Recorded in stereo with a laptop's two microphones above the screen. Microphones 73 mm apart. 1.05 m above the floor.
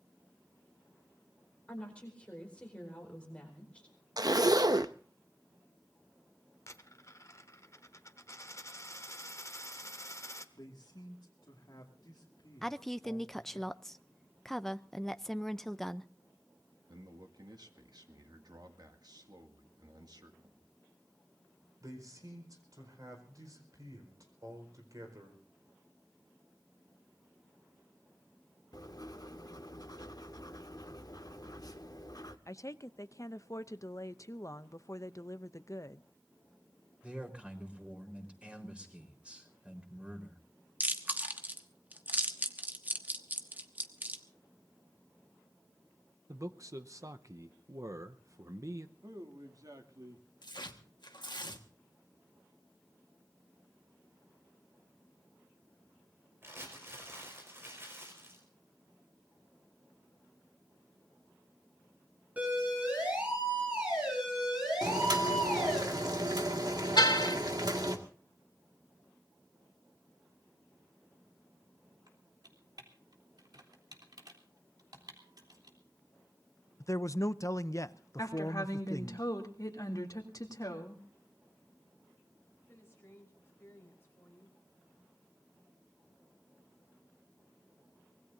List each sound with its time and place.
1.7 s a woman speaking: 15° left (ahead or behind), 4.5 m
4.2 s a zipper: 60° right (ahead or behind), 0.7 m
6.7 s a dropped coin: 40° left (ahead or behind), 1.4 m
10.6 s a man speaking: 60° left (ahead or behind), 2 m
12.6 s a woman speaking: 5° left (ahead or behind), 0.6 m
16.9 s a man speaking: 65° right (ahead or behind), 2 m
21.8 s a man speaking: 50° right (ahead or behind), 5 m
28.7 s writing: 60° left (ahead or behind), 1.0 m
32.5 s a woman speaking: 45° left (ahead or behind), 0.6 m
37.0 s a man speaking: 15° right (ahead or behind), 4.5 m
40.8 s chewing: 20° right (ahead or behind), 1.1 m
46.3 s a man speaking: 45° right (ahead or behind), 0.9 m
49.0 s a man speaking: 55° right (ahead or behind), 2.5 m
50.4 s tearing paper: 80° left, 1.6 m
56.4 s crumpling: 35° right (ahead or behind), 5 m
62.4 s a siren: 20° right (ahead or behind), 9.5 m; by 65.8 s centre (ahead or behind), 8.5 m
64.8 s boiling: 60° right (ahead or behind), 2 m
67.0 s a car horn: 85° left, 3 m
72.1 s typing on a keyboard: 65° right (ahead or behind), 3.5 m
76.8 s a man speaking: 45° left (ahead or behind), 0.6 m
78.2 s a woman speaking: 55° left (ahead or behind), 3 m
82.7 s a woman speaking: 35° left (ahead or behind), 4.5 m